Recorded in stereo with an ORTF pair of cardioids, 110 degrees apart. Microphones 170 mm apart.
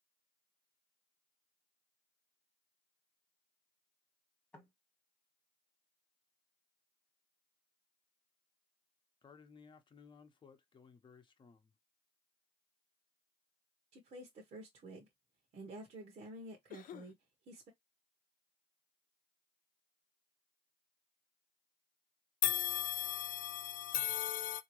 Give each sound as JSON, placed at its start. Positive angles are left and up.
{"t": 4.5, "sound": "knocking", "azimuth_deg": 10, "distance_m": 1.4}
{"t": 9.2, "sound": "a man speaking", "azimuth_deg": 30, "distance_m": 1.0}
{"t": 13.9, "sound": "a woman speaking", "azimuth_deg": -50, "distance_m": 1.1}
{"t": 16.7, "sound": "a cough", "azimuth_deg": 55, "distance_m": 0.8}
{"t": 22.4, "sound": "a bell", "azimuth_deg": 55, "distance_m": 0.5}